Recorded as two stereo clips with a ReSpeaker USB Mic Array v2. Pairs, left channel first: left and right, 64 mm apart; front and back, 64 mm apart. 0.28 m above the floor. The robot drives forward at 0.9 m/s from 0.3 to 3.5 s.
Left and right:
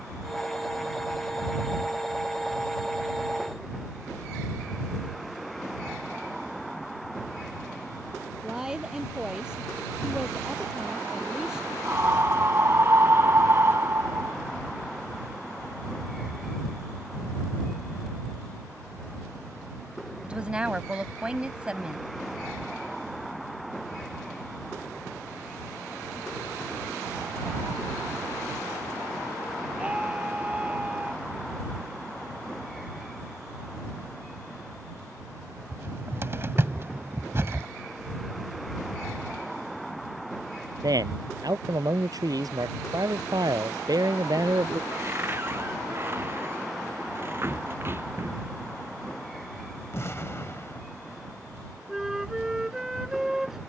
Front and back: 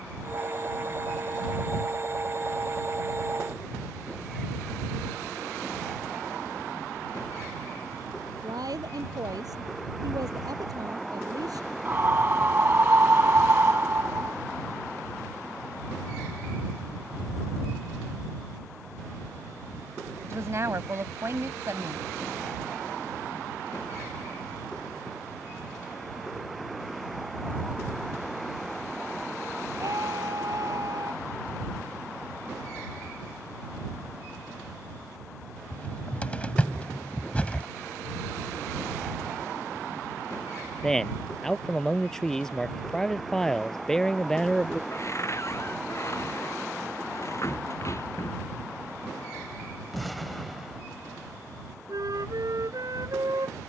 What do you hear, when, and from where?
8.4 s a woman speaking: 170° right
11.8 s a scream: 130° right
20.2 s a woman speaking: 160° right
29.8 s a scream: 160° right
35.7 s a cupboard door: 60° right
40.8 s a man speaking: 80° right
44.9 s a cupboard door: 40° right
49.9 s an explosion: 90° left
51.9 s a flute: 175° right